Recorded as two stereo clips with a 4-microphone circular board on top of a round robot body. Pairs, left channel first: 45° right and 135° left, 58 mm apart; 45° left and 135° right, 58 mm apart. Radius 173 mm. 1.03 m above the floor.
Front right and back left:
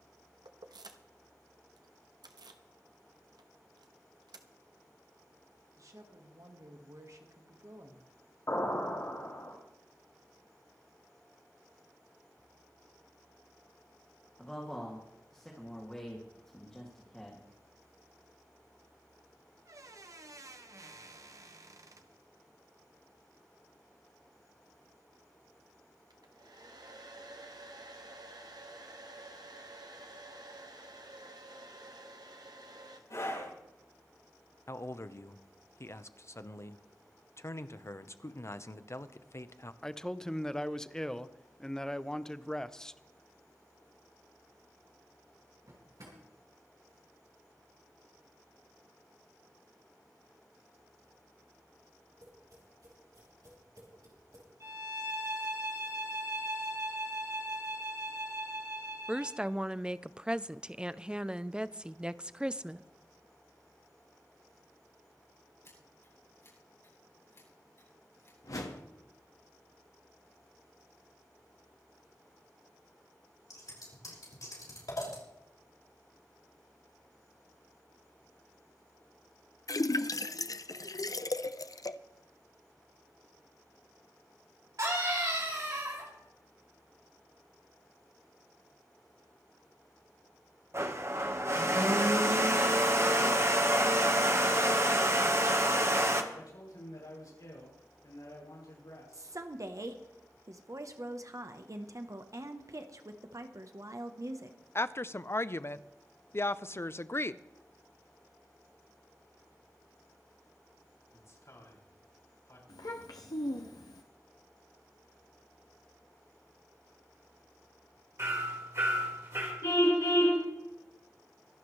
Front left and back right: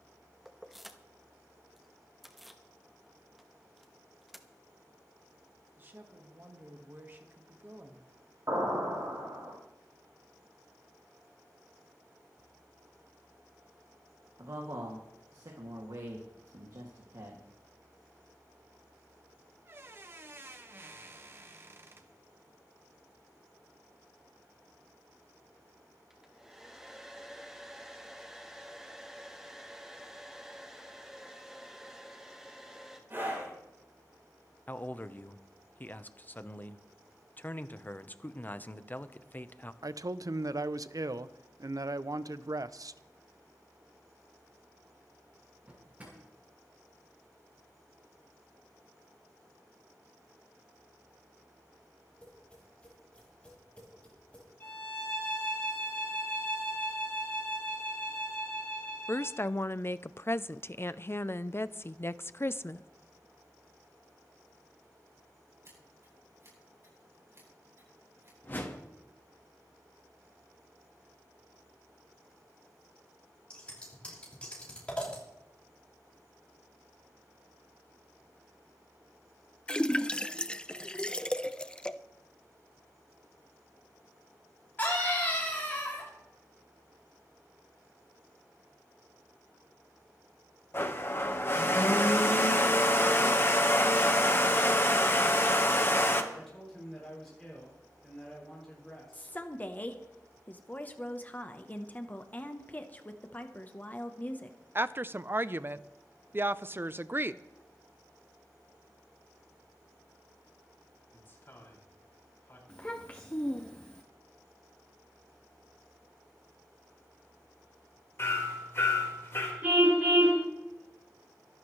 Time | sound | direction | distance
0.5 | keys jangling | 140° left | 0.9 m
5.8 | a woman speaking | 170° left | 1.8 m
8.5 | an explosion | 95° right | 6.5 m
14.4 | a man speaking | 125° right | 2.5 m
19.6 | a squeak | 170° left | 0.7 m
26.1 | a hair dryer | 145° left | 1.3 m
33.1 | a scream | 80° right | 9 m
34.7 | a man speaking | 10° right | 1.0 m
39.8 | a man speaking | 125° right | 0.7 m
45.7 | a drawer | 160° left | 4.5 m
52.2 | tapping | 115° left | 5 m
54.6 | a violin | 100° left | 6 m
59.1 | a woman speaking | 70° left | 0.7 m
65.7 | scissors | 90° right | 8 m
68.4 | a whoosh | 15° right | 1.6 m
73.5 | scissors | 25° right | 6 m
79.7 | a splash | 30° right | 0.7 m
84.8 | a scream | 105° left | 6 m
90.7 | a blender | 95° left | 1.5 m
96.3 | a man speaking | 40° right | 6.5 m
99.1 | a woman speaking | 105° left | 1.1 m
104.8 | a woman speaking | 85° right | 0.7 m
111.1 | a man speaking | 5° right | 6 m
112.7 | a child speaking | 20° right | 0.7 m
118.2 | hammering | 90° left | 4.5 m
119.6 | a car horn | 70° right | 5.5 m